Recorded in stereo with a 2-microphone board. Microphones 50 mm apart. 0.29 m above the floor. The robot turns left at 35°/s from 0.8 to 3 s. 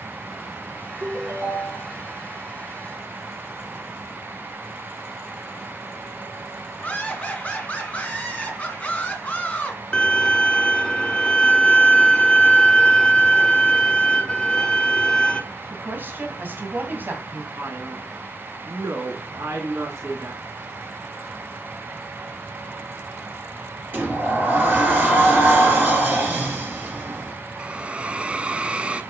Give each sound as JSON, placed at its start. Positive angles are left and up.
{"t": 1.0, "sound": "a ringtone", "azimuth_deg": -135, "distance_m": 1.5}
{"t": 6.8, "sound": "laughter", "side_deg": 30, "distance_m": 2.0}
{"t": 9.9, "sound": "a violin", "side_deg": 20, "distance_m": 0.7}
{"t": 15.7, "sound": "a woman speaking", "side_deg": -40, "distance_m": 2.0}
{"t": 17.6, "sound": "a man speaking", "side_deg": -65, "distance_m": 3.0}
{"t": 23.9, "sound": "a sliding door", "side_deg": -40, "distance_m": 2.5}
{"t": 27.6, "sound": "a hiss", "side_deg": -25, "distance_m": 0.5}